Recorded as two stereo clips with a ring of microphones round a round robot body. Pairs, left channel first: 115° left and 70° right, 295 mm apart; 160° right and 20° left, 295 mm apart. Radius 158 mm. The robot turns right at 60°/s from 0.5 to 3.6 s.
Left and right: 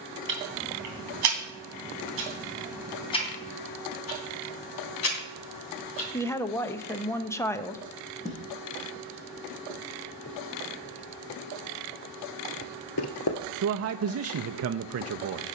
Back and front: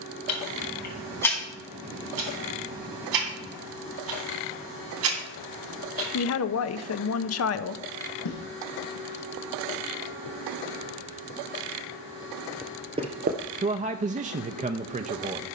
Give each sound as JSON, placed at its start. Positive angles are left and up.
{"t": 0.3, "sound": "ticking", "azimuth_deg": -120, "distance_m": 3.0}
{"t": 6.1, "sound": "a woman speaking", "azimuth_deg": -170, "distance_m": 0.8}
{"t": 8.2, "sound": "footsteps", "azimuth_deg": -170, "distance_m": 3.5}
{"t": 13.6, "sound": "a man speaking", "azimuth_deg": -40, "distance_m": 0.6}